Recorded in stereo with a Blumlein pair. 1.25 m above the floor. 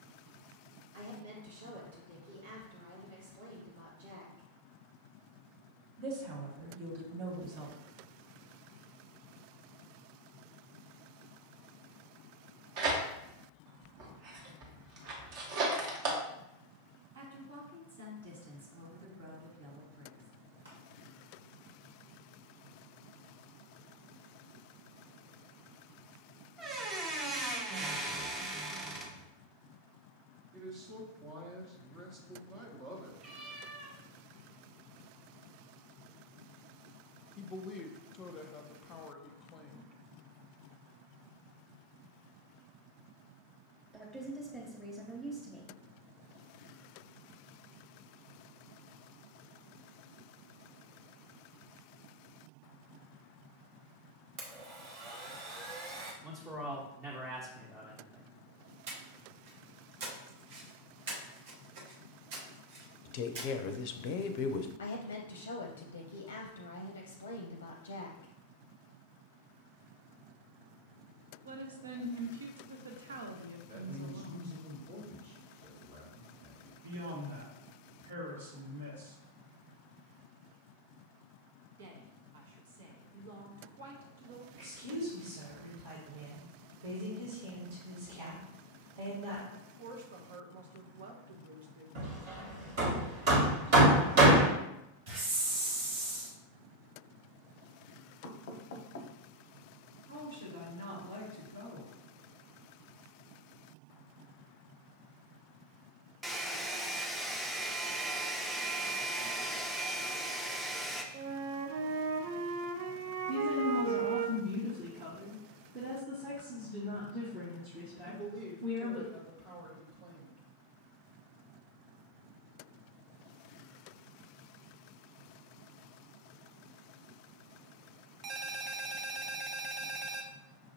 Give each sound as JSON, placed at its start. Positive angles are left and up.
{"t": 0.9, "sound": "a woman speaking", "azimuth_deg": -60, "distance_m": 1.7}
{"t": 6.0, "sound": "a woman speaking", "azimuth_deg": -45, "distance_m": 1.5}
{"t": 12.8, "sound": "tearing paper", "azimuth_deg": -45, "distance_m": 1.1}
{"t": 17.1, "sound": "a woman speaking", "azimuth_deg": -65, "distance_m": 1.8}
{"t": 20.6, "sound": "crushing", "azimuth_deg": -65, "distance_m": 1.7}
{"t": 26.6, "sound": "a squeak", "azimuth_deg": -20, "distance_m": 0.8}
{"t": 30.5, "sound": "a man speaking", "azimuth_deg": -40, "distance_m": 1.0}
{"t": 33.2, "sound": "a cat meowing", "azimuth_deg": -30, "distance_m": 1.2}
{"t": 37.4, "sound": "a woman speaking", "azimuth_deg": 25, "distance_m": 0.7}
{"t": 43.9, "sound": "a woman speaking", "azimuth_deg": -5, "distance_m": 1.0}
{"t": 54.4, "sound": "a blender", "azimuth_deg": -40, "distance_m": 1.0}
{"t": 56.2, "sound": "a man speaking", "azimuth_deg": -30, "distance_m": 1.1}
{"t": 58.9, "sound": "breathing", "azimuth_deg": -50, "distance_m": 0.9}
{"t": 63.0, "sound": "a woman speaking", "azimuth_deg": 45, "distance_m": 0.5}
{"t": 64.8, "sound": "a woman speaking", "azimuth_deg": 70, "distance_m": 0.5}
{"t": 71.5, "sound": "a woman speaking", "azimuth_deg": -65, "distance_m": 0.7}
{"t": 73.7, "sound": "a man speaking", "azimuth_deg": -70, "distance_m": 2.0}
{"t": 76.8, "sound": "a man speaking", "azimuth_deg": -70, "distance_m": 1.7}
{"t": 81.8, "sound": "a woman speaking", "azimuth_deg": -60, "distance_m": 1.0}
{"t": 84.5, "sound": "a woman speaking", "azimuth_deg": -60, "distance_m": 1.6}
{"t": 89.5, "sound": "a woman speaking", "azimuth_deg": -60, "distance_m": 0.8}
{"t": 92.0, "sound": "hammering", "azimuth_deg": -50, "distance_m": 1.5}
{"t": 95.1, "sound": "a hiss", "azimuth_deg": -50, "distance_m": 1.6}
{"t": 98.2, "sound": "knocking", "azimuth_deg": 55, "distance_m": 0.6}
{"t": 100.1, "sound": "a woman speaking", "azimuth_deg": -70, "distance_m": 2.0}
{"t": 106.2, "sound": "a hair dryer", "azimuth_deg": -5, "distance_m": 0.6}
{"t": 111.1, "sound": "a flute", "azimuth_deg": -45, "distance_m": 0.5}
{"t": 113.3, "sound": "a woman speaking", "azimuth_deg": -70, "distance_m": 2.0}
{"t": 118.0, "sound": "a woman speaking", "azimuth_deg": -45, "distance_m": 1.4}
{"t": 128.2, "sound": "a ringtone", "azimuth_deg": -25, "distance_m": 0.6}